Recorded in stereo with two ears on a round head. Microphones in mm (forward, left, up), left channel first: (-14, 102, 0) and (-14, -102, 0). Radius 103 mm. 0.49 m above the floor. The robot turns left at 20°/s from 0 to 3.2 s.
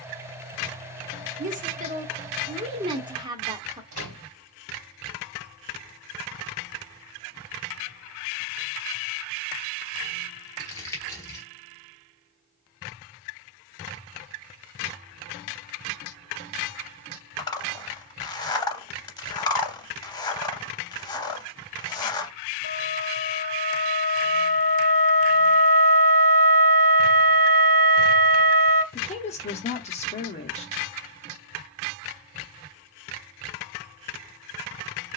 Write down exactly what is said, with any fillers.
Missus Fiddle really meant to have that puppy. Was not discouraged.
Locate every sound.
1.4 s a woman speaking: 115° right, 0.8 m; by 3.8 s 155° right, 0.8 m
3.9 s a microwave: 65° right (ahead or behind), 1.9 m
10.6 s crumpling: 15° left (ahead or behind), 1.1 m
17.4 s a zipper: 20° left (ahead or behind), 0.5 m
22.6 s a flute: 50° right (ahead or behind), 1.6 m
28.9 s a woman speaking: 30° left (ahead or behind), 0.8 m